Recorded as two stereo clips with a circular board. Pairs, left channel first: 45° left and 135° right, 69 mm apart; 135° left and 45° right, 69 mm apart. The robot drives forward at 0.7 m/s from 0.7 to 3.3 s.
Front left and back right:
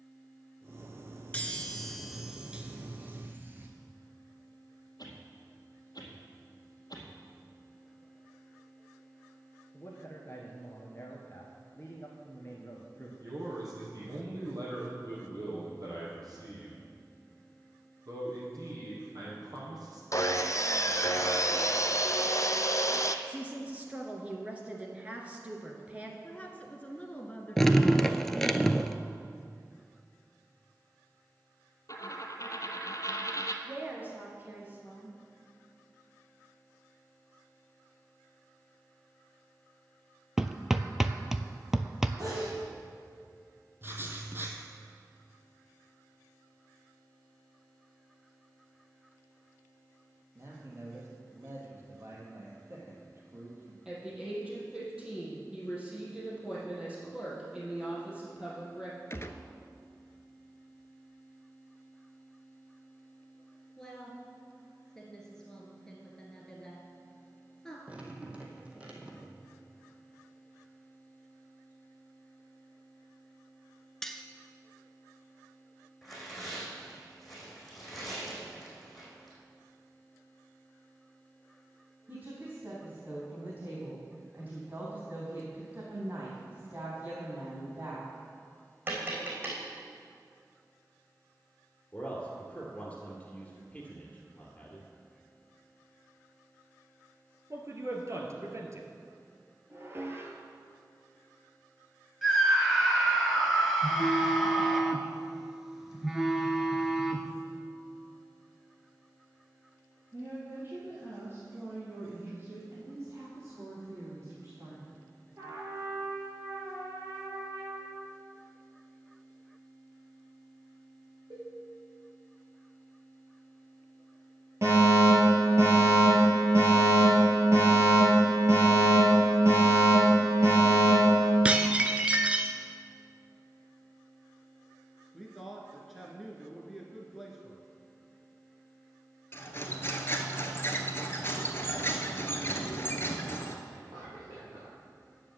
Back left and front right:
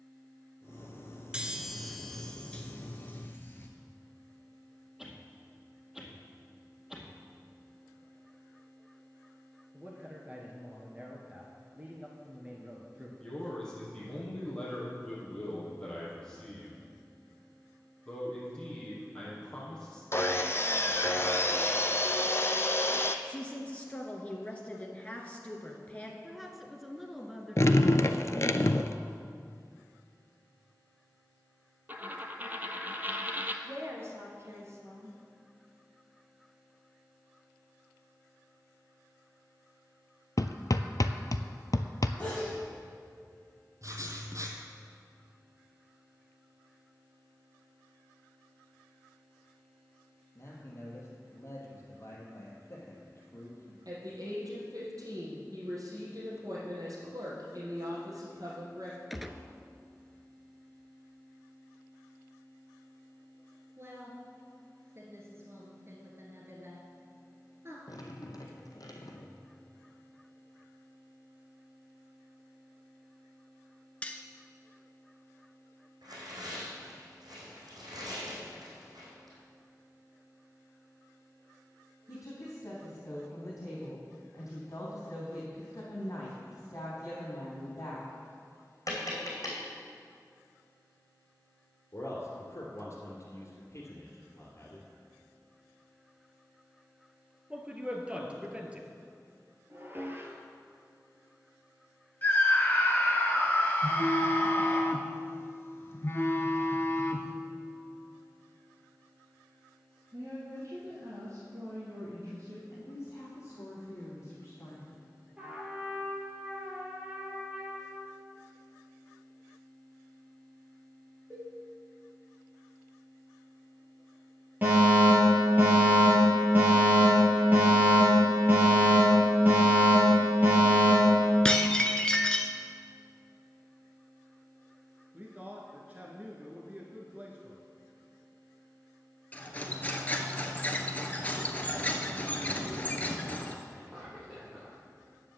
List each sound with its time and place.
1.3 s a chime: 5° left, 1.0 m; by 3.7 s straight behind, 1.3 m
5.0 s a whoosh: 35° left, 2 m
9.7 s a man speaking: 10° left, 1.7 m
13.2 s a man speaking: 150° right, 4.5 m
20.1 s sawing: 85° left, 0.7 m
23.2 s a woman speaking: straight behind, 1.4 m
26.2 s a woman speaking: 35° left, 1.2 m
27.6 s dripping: 130° left, 0.5 m
31.9 s a dropped coin: 15° left, 0.9 m
33.6 s a woman speaking: 80° right, 2.5 m
40.4 s hammering: 140° left, 0.6 m
42.2 s a sneeze: 160° right, 4 m
43.8 s writing: 80° right, 1.3 m
50.4 s a man speaking: 175° left, 3 m
53.9 s a woman speaking: 60° right, 3 m
59.1 s a gunshot: 40° left, 0.6 m
63.8 s a woman speaking: 30° right, 2 m
67.9 s dripping: 155° left, 1.5 m
74.0 s cutlery clinking: 120° left, 0.7 m
76.0 s tearing paper: 45° right, 4 m
82.1 s a woman speaking: 165° left, 4 m
88.9 s tapping: 165° left, 3.5 m
91.9 s a man speaking: 110° left, 2.0 m
97.5 s a man speaking: 110° right, 1.6 m
99.7 s dishes clattering: 90° right, 1.4 m
102.2 s a scream: 135° left, 1.3 m
103.8 s a phone buzzing: 145° left, 1.0 m
110.1 s a woman speaking: 80° right, 2.5 m
112.7 s a woman speaking: straight behind, 4 m
115.4 s a trumpet: 110° right, 3 m
121.3 s a cowbell: 125° right, 5 m
124.6 s a fire alarm: 100° right, 4 m
131.4 s dishes clattering: 170° right, 0.8 m
135.1 s a man speaking: 45° right, 1.3 m
139.3 s cutlery clinking: 80° left, 1.0 m
143.7 s whispering: 130° right, 4.5 m